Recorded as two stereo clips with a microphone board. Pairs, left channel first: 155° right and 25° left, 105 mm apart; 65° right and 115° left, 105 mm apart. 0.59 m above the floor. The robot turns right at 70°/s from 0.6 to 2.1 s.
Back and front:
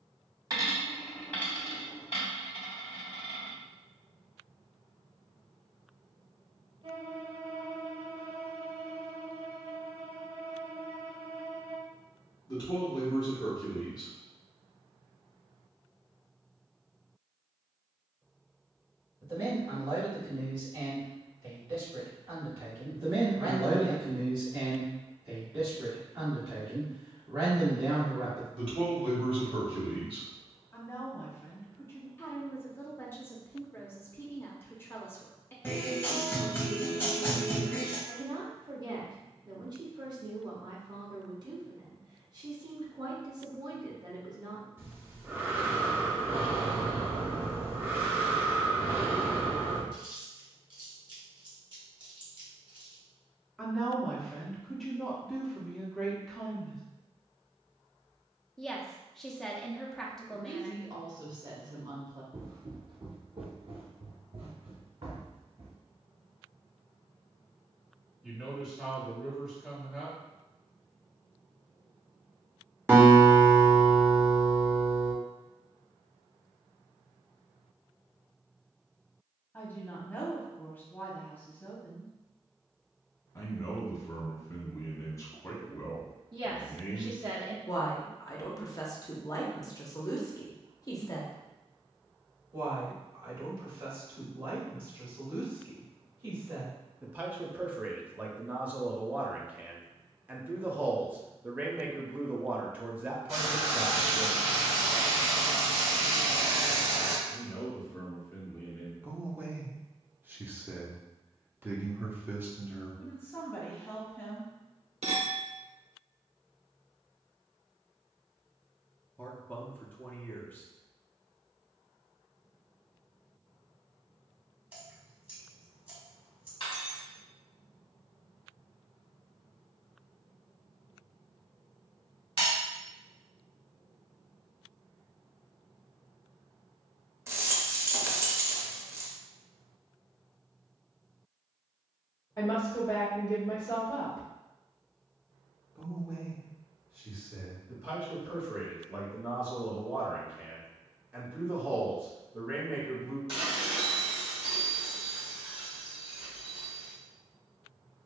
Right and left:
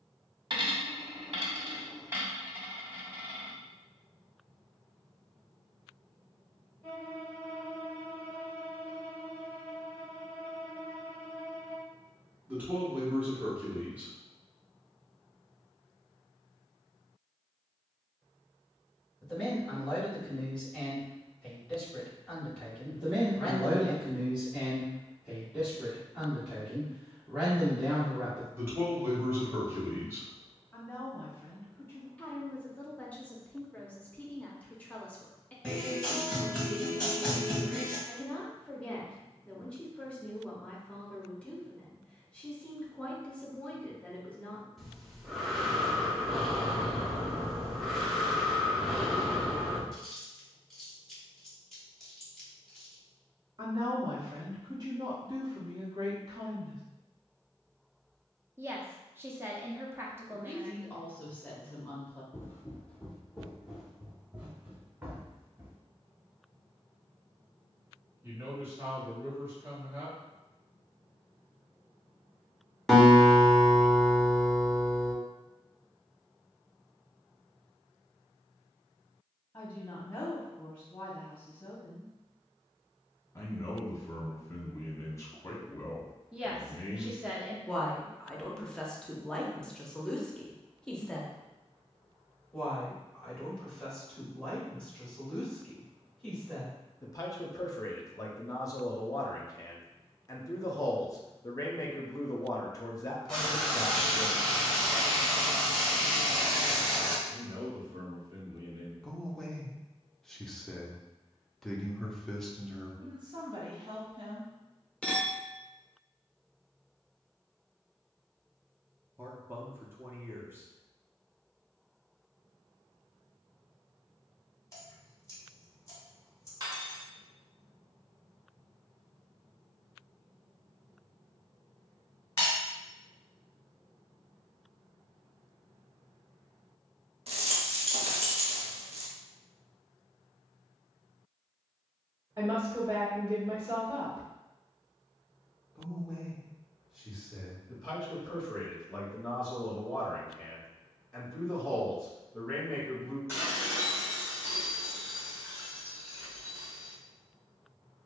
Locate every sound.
0.5 s a dropped coin: 75° left, 0.8 m; by 3.5 s straight behind, 0.8 m
6.8 s a violin: 5° left, 1.2 m
12.5 s a man speaking: straight behind, 0.9 m
19.2 s a man speaking: 10° left, 1.7 m
22.9 s a man speaking: 35° left, 1.3 m
28.6 s a man speaking: 45° left, 1.5 m
30.7 s a woman speaking: 115° right, 0.9 m
32.2 s a woman speaking: 125° right, 0.6 m
35.6 s a guitar: 135° right, 1.2 m
38.1 s a woman speaking: 5° left, 0.9 m
44.8 s breathing: 20° left, 0.7 m
49.9 s chewing: 15° left, 1.2 m
53.6 s a woman speaking: 115° left, 1.1 m
58.6 s a woman speaking: 120° left, 0.6 m
60.3 s a woman speaking: straight ahead, 0.9 m
62.3 s footsteps: 15° right, 0.7 m; by 65.8 s 40° left, 2 m
68.2 s a man speaking: 105° left, 1.3 m
72.9 s a guitar: 20° left, 1.0 m
79.5 s a woman speaking: 110° right, 0.9 m
83.3 s a man speaking: 115° right, 0.9 m
86.3 s a woman speaking: 35° left, 0.9 m
87.7 s a woman speaking: 145° right, 0.7 m
92.5 s a woman speaking: 15° left, 1.6 m
97.0 s a man speaking: 40° right, 0.6 m
103.3 s frying: 15° left, 1.8 m
107.3 s a man speaking: 145° left, 1.3 m
109.0 s a man speaking: 10° left, 0.6 m
113.0 s a woman speaking: 140° left, 0.8 m
115.0 s a clink: 15° left, 0.9 m
119.2 s a man speaking: 150° left, 0.6 m
124.7 s dripping: 35° right, 1.1 m
126.6 s cutlery clinking: 165° left, 1.1 m
132.4 s breaking glass: 5° right, 1.8 m
137.3 s a rattle: 90° left, 0.6 m
142.4 s a woman speaking: 160° left, 1.5 m
145.8 s a man speaking: 30° left, 1.0 m
147.7 s a man speaking: straight ahead, 1.3 m
153.3 s dishes clattering: 45° left, 1.5 m